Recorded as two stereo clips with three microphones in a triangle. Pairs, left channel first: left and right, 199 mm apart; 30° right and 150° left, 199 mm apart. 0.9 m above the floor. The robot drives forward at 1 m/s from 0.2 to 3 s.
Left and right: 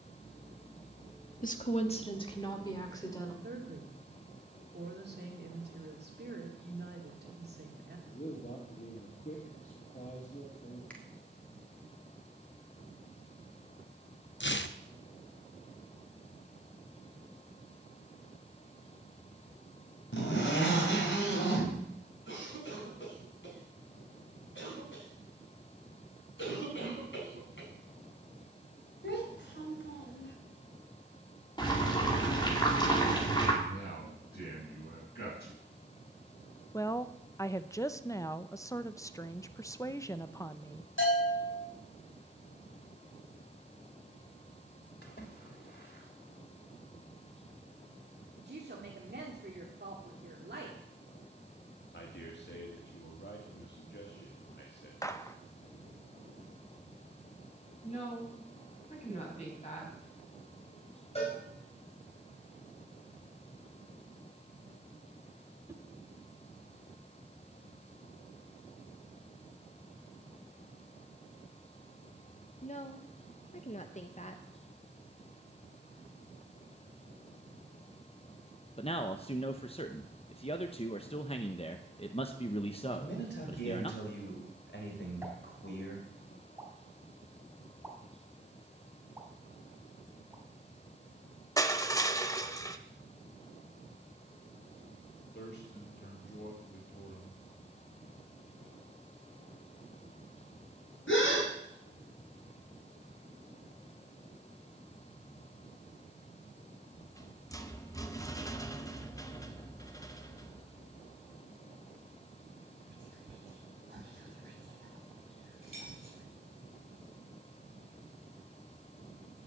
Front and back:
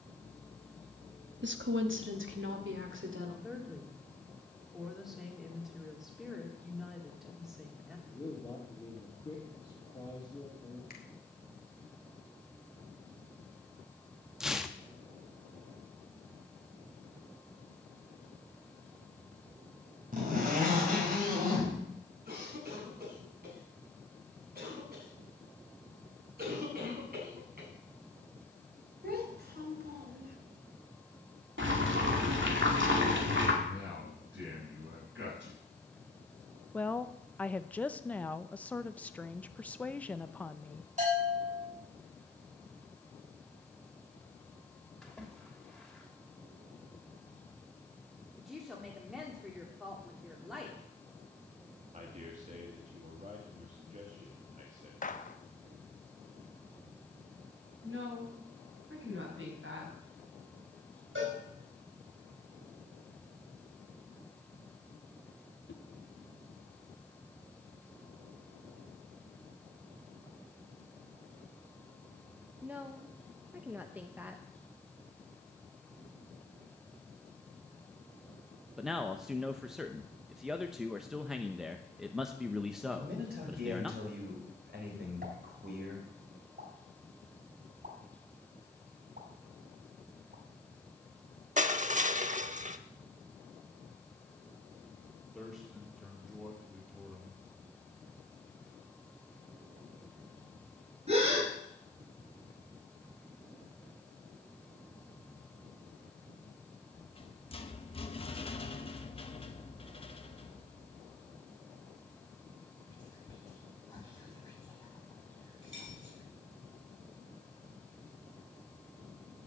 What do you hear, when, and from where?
1.4 s a woman speaking: 130° left, 1.1 m; by 3.3 s 160° left, 2.5 m
3.4 s a woman speaking: 120° right, 2.5 m
8.1 s a man speaking: 45° left, 2.5 m
10.9 s a finger snap: 5° left, 1.7 m
14.4 s tearing paper: 65° left, 0.8 m
20.1 s a zipper: 105° left, 3.5 m
22.3 s a cough: 110° left, 6 m
29.0 s a child speaking: 115° left, 3 m
31.6 s boiling: 155° left, 2.5 m
33.6 s a man speaking: 130° left, 7 m
36.7 s a woman speaking: 40° left, 0.5 m
41.0 s a bell: 100° left, 6.5 m
45.0 s a splash: 60° left, 3 m
48.4 s a woman speaking: 120° right, 1.9 m
51.9 s a man speaking: 105° left, 1.8 m
55.0 s a gunshot: 15° left, 0.8 m
57.8 s a woman speaking: 145° left, 5 m
61.1 s a cowbell: 150° left, 4.5 m
65.7 s a whoosh: 10° right, 1.5 m
72.6 s a woman speaking: 75° left, 0.7 m
78.8 s a man speaking: 65° left, 0.7 m
82.9 s a man speaking: 115° left, 4.5 m
85.2 s a pop: 170° right, 4 m
91.6 s crushing: 150° left, 0.7 m
95.3 s a man speaking: 60° left, 3 m
101.1 s a gasp: 95° left, 4.5 m
106.9 s a rattle: 20° left, 0.9 m
112.9 s whispering: 100° right, 1.6 m
115.6 s keys jangling: 145° left, 6 m